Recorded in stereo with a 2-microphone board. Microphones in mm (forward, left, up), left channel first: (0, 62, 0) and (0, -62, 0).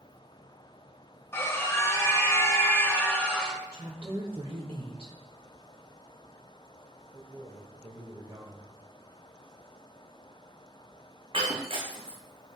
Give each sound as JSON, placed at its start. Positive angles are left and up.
{"t": 1.3, "sound": "a scream", "side_deg": 20, "distance_m": 1.9}
{"t": 3.7, "sound": "a woman speaking", "side_deg": -40, "distance_m": 1.4}
{"t": 7.1, "sound": "a man speaking", "side_deg": -40, "distance_m": 1.5}
{"t": 11.3, "sound": "breaking glass", "side_deg": -45, "distance_m": 1.8}